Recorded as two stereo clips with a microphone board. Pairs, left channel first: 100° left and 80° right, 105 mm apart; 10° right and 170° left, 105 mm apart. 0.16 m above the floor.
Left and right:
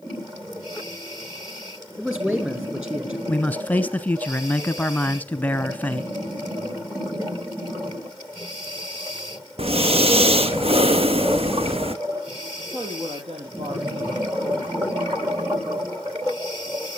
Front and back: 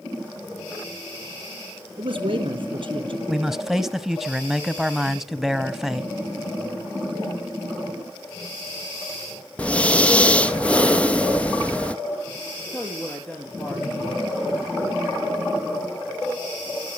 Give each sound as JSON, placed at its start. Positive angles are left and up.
{"t": 2.0, "sound": "a man speaking", "azimuth_deg": -155, "distance_m": 5.0}
{"t": 3.3, "sound": "a man speaking", "azimuth_deg": 85, "distance_m": 1.2}
{"t": 9.6, "sound": "breathing", "azimuth_deg": -90, "distance_m": 1.3}
{"t": 12.6, "sound": "a man speaking", "azimuth_deg": -90, "distance_m": 3.5}